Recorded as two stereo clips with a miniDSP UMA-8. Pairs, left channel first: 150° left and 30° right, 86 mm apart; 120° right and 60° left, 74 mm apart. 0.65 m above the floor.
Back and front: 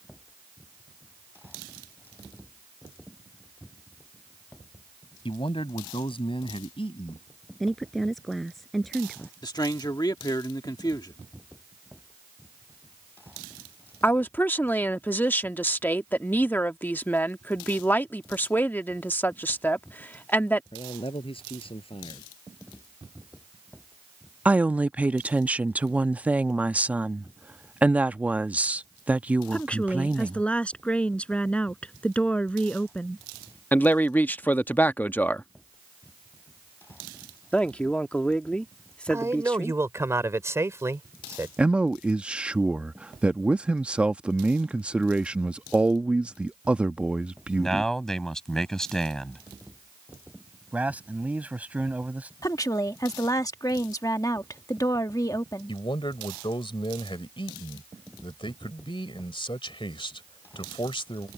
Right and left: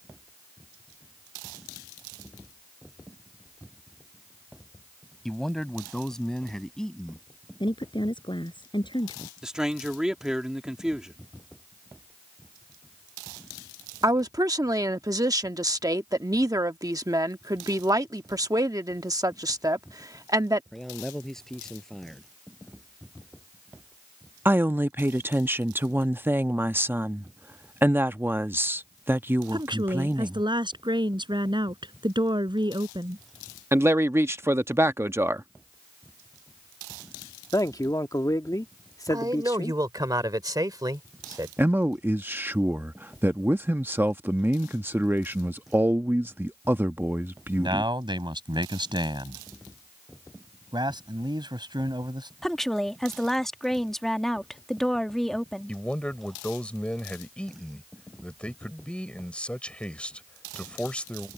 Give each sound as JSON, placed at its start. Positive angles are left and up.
{"t": 5.2, "sound": "a man speaking", "azimuth_deg": 155}
{"t": 7.6, "sound": "a woman speaking", "azimuth_deg": -120}
{"t": 9.4, "sound": "a man speaking", "azimuth_deg": 140}
{"t": 14.0, "sound": "a woman speaking", "azimuth_deg": 85}
{"t": 20.7, "sound": "a man speaking", "azimuth_deg": 155}
{"t": 24.4, "sound": "a woman speaking", "azimuth_deg": 30}
{"t": 29.5, "sound": "a woman speaking", "azimuth_deg": 75}
{"t": 33.7, "sound": "a man speaking", "azimuth_deg": 95}
{"t": 37.5, "sound": "a man speaking", "azimuth_deg": -135}
{"t": 39.1, "sound": "a man speaking", "azimuth_deg": 30}
{"t": 41.6, "sound": "a man speaking", "azimuth_deg": 35}
{"t": 47.5, "sound": "a man speaking", "azimuth_deg": 65}
{"t": 50.7, "sound": "a man speaking", "azimuth_deg": 45}
{"t": 52.4, "sound": "a woman speaking", "azimuth_deg": 160}
{"t": 55.7, "sound": "a man speaking", "azimuth_deg": 165}